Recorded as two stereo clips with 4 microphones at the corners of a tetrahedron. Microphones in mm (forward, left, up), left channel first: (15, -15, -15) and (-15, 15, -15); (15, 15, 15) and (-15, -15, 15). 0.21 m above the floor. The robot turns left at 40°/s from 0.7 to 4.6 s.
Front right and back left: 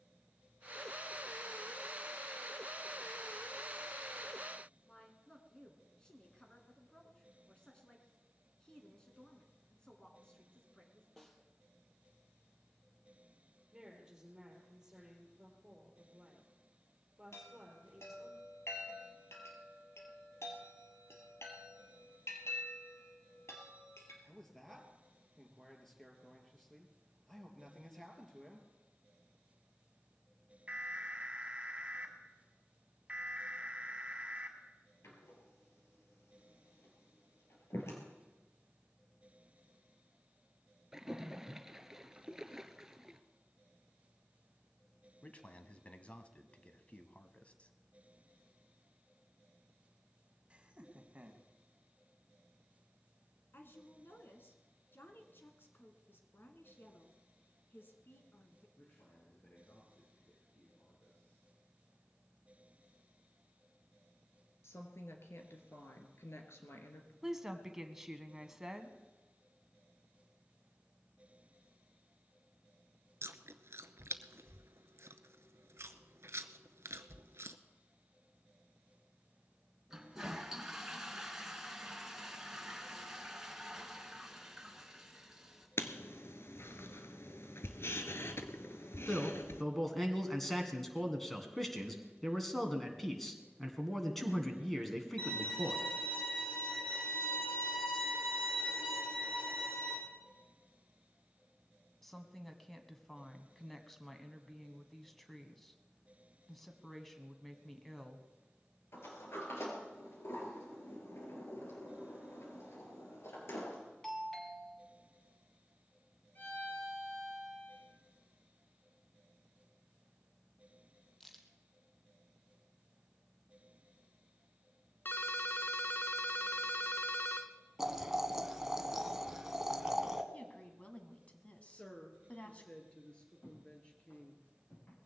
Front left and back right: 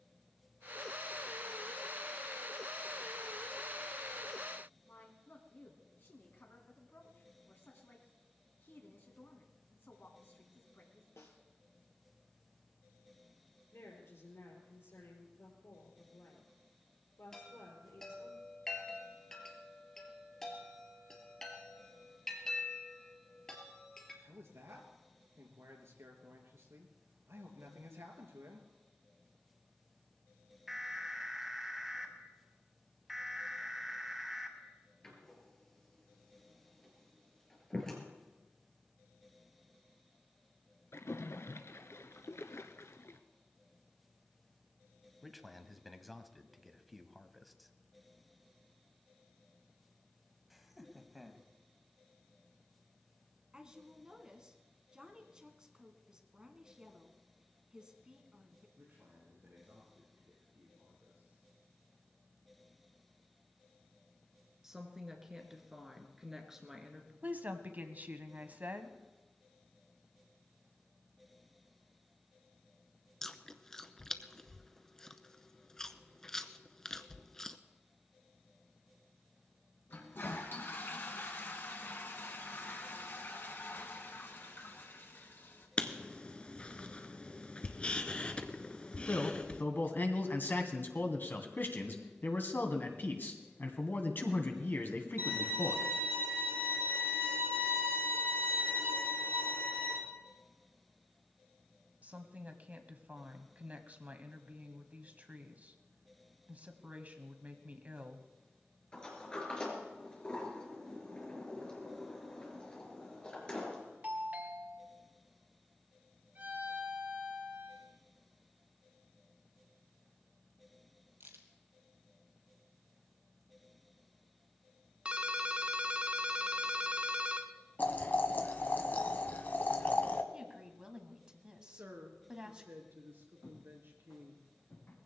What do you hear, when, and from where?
4.9 s a woman speaking: 25° left, 2.5 m
11.2 s a snare drum: 40° left, 2.5 m
13.7 s a woman speaking: 60° left, 4.5 m
17.3 s a chime: 35° right, 3 m
24.2 s a man speaking: 125° right, 3.5 m
30.7 s an alarm: 150° left, 2.5 m
35.0 s a door slam: 35° right, 4 m
40.9 s a splash: 60° left, 1.0 m
45.2 s a man speaking: 45° right, 1.1 m
50.5 s laughter: 140° left, 1.5 m
53.5 s a woman speaking: 65° right, 2 m
58.8 s a man speaking: 75° right, 7.5 m
64.6 s a woman speaking: 55° right, 2.5 m
67.2 s a woman speaking: 145° right, 1.3 m
73.2 s chewing: 125° left, 0.8 m
79.9 s a toilet flushing: 55° left, 2.5 m
85.8 s writing: 20° right, 1.1 m
89.1 s a man speaking: 40° left, 2 m
95.2 s a violin: 100° right, 8 m
102.0 s a woman speaking: 125° right, 1.5 m
108.9 s a sliding door: 25° right, 4.5 m
114.0 s a doorbell: 115° right, 2.5 m
116.3 s a violin: 90° right, 4 m
121.2 s a crack: 130° right, 2.5 m
125.0 s a ringtone: 75° right, 1.0 m
127.8 s boiling: 60° left, 1.3 m
130.3 s a woman speaking: 80° right, 1.6 m
131.7 s a woman speaking: 105° right, 3.5 m
133.4 s footsteps: 15° left, 6 m; by 135.0 s 5° left, 6 m